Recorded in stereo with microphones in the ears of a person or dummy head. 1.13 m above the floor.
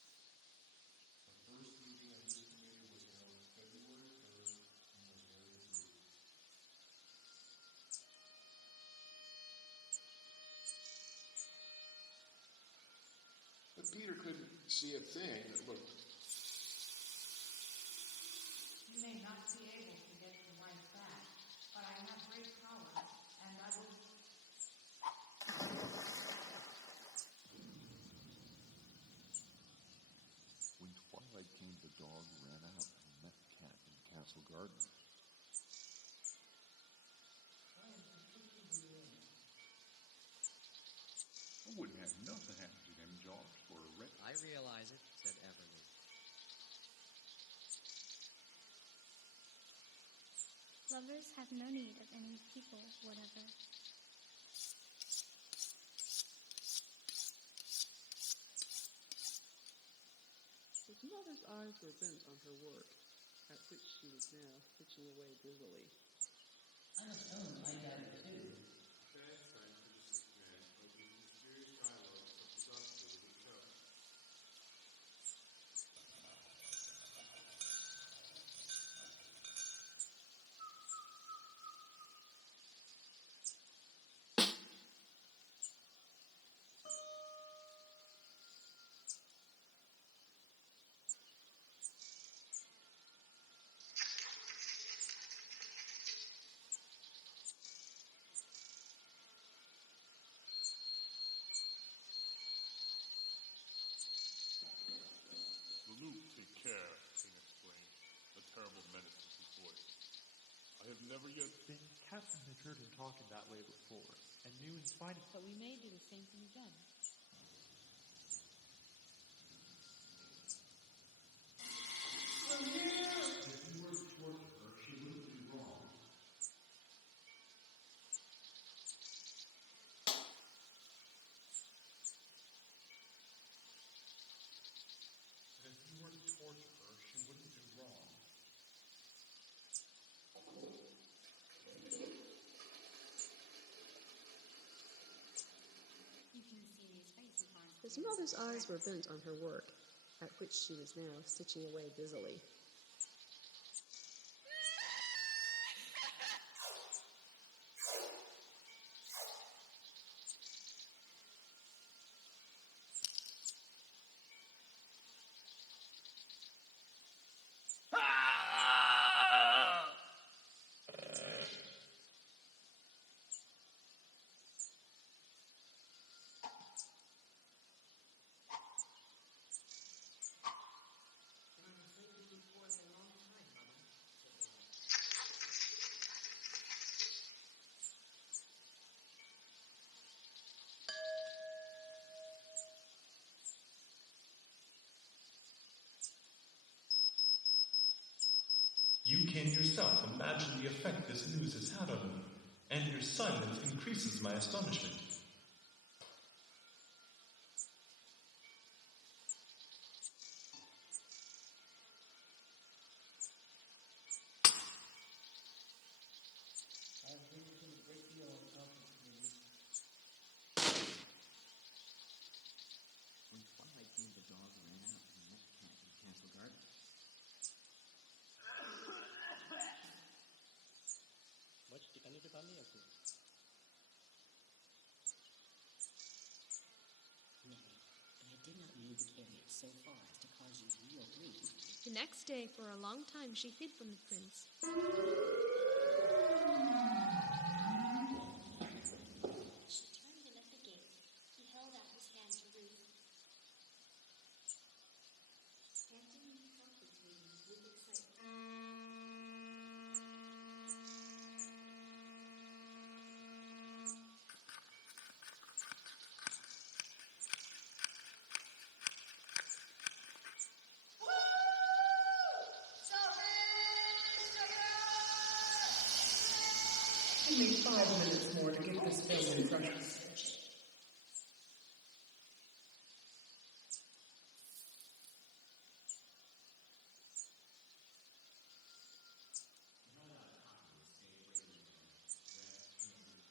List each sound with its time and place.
1.3 s a man speaking: 40° right (ahead or behind), 6 m
8.0 s a violin: 40° left (ahead or behind), 5.5 m
13.8 s a man speaking: 25° left (ahead or behind), 3 m
16.0 s a running tap: 65° right (ahead or behind), 8 m
18.9 s a woman speaking: 60° left (ahead or behind), 6 m
23.0 s a whoosh: 75° left (ahead or behind), 1.2 m
25.4 s a splash: 15° left (ahead or behind), 1.3 m
27.4 s an explosion: 50° right (ahead or behind), 0.9 m
30.8 s a man speaking: 25° right (ahead or behind), 0.9 m
37.8 s a man speaking: 50° right (ahead or behind), 6 m
41.6 s a man speaking: 10° left (ahead or behind), 2 m
44.2 s a man speaking: 70° left (ahead or behind), 0.6 m
50.9 s a woman speaking: 45° right (ahead or behind), 0.6 m
54.5 s cutlery clinking: 60° left (ahead or behind), 0.8 m
60.9 s a woman speaking: 5° right (ahead or behind), 0.8 m
67.0 s a man speaking: 30° left (ahead or behind), 6.5 m
69.0 s a man speaking: 85° left, 3 m
76.0 s cutlery clinking: 35° right (ahead or behind), 2.5 m
80.6 s a bird: 25° right (ahead or behind), 3 m
84.4 s a snare drum: 5° left (ahead or behind), 0.6 m
86.8 s a guitar: 40° left (ahead or behind), 5.5 m
93.8 s scissors: 55° right (ahead or behind), 2 m
100.5 s an alarm clock: 10° left (ahead or behind), 7.5 m
105.9 s a man speaking: 30° right (ahead or behind), 1.1 m
111.7 s a man speaking: 5° left (ahead or behind), 1.2 m
115.3 s a woman speaking: 25° left (ahead or behind), 1.1 m
117.3 s singing: 40° left (ahead or behind), 4 m
123.4 s a man speaking: 60° left (ahead or behind), 10 m
130.1 s a clap: 30° left (ahead or behind), 0.9 m
135.6 s a man speaking: centre (ahead or behind), 4.5 m
140.3 s a toilet flushing: 55° right (ahead or behind), 2.5 m
146.3 s a woman speaking: 55° left (ahead or behind), 2 m
147.8 s a woman speaking: 20° right (ahead or behind), 0.7 m
154.4 s crying: 55° right (ahead or behind), 1.1 m
156.6 s tape being pulled: 15° right (ahead or behind), 6 m
163.0 s a crack: 75° left (ahead or behind), 1.4 m
167.9 s a scream: centre (ahead or behind), 1.0 m
170.9 s sawing: 10° right (ahead or behind), 2.5 m
176.4 s a whoosh: 45° left (ahead or behind), 1.5 m
181.6 s a man speaking: 65° left (ahead or behind), 4 m
184.7 s scissors: 55° left (ahead or behind), 1.4 m
190.9 s a chime: 5° right (ahead or behind), 1.6 m
196.9 s an alarm clock: 45° left (ahead or behind), 1.0 m
199.1 s a man speaking: centre (ahead or behind), 4.5 m
206.0 s a gunshot: 50° left (ahead or behind), 1.8 m
210.5 s a piano: 50° left (ahead or behind), 5.5 m
214.4 s breaking glass: 50° left (ahead or behind), 1.1 m
217.0 s a man speaking: 40° right (ahead or behind), 5 m
220.6 s a gunshot: 5° right (ahead or behind), 0.5 m
223.3 s a man speaking: 80° left, 1.3 m
228.4 s a cough: 20° left (ahead or behind), 2.5 m
229.8 s a snare drum: 75° right (ahead or behind), 6.5 m
231.7 s a man speaking: 30° left (ahead or behind), 1.1 m
237.4 s a woman speaking: 40° right (ahead or behind), 2.5 m
241.8 s a woman speaking: centre (ahead or behind), 0.6 m
244.6 s a siren: 50° right (ahead or behind), 4.5 m; by 248.0 s 80° right, 6.5 m
248.1 s footsteps: 40° right (ahead or behind), 2 m
249.6 s a woman speaking: 35° right (ahead or behind), 3 m
255.9 s a woman speaking: 45° right (ahead or behind), 4 m
258.2 s a violin: 50° left (ahead or behind), 1.1 m
264.3 s scissors: 55° left (ahead or behind), 1.0 m
271.0 s a shout: 90° right, 5.5 m
277.2 s a woman speaking: 55° right (ahead or behind), 5 m
278.8 s a woman speaking: 75° left (ahead or behind), 7.5 m
284.4 s a dropped coin: 55° right (ahead or behind), 4 m
289.8 s a man speaking: 75° left (ahead or behind), 8 m